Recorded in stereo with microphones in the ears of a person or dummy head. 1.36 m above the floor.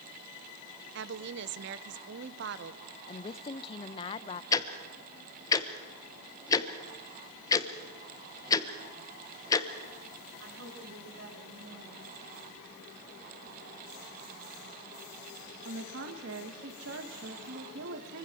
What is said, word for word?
Abilena is America's only bottle, and with them came a mad rapper. On the contrary, she charged her to heal attention.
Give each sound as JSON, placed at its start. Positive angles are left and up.
{"t": 0.9, "sound": "a woman speaking", "side_deg": -60, "distance_m": 1.0}
{"t": 3.1, "sound": "a woman speaking", "side_deg": 25, "distance_m": 0.6}
{"t": 4.5, "sound": "ticking", "side_deg": 20, "distance_m": 1.1}
{"t": 10.4, "sound": "a woman speaking", "side_deg": -90, "distance_m": 7.0}
{"t": 15.7, "sound": "a woman speaking", "side_deg": -70, "distance_m": 1.8}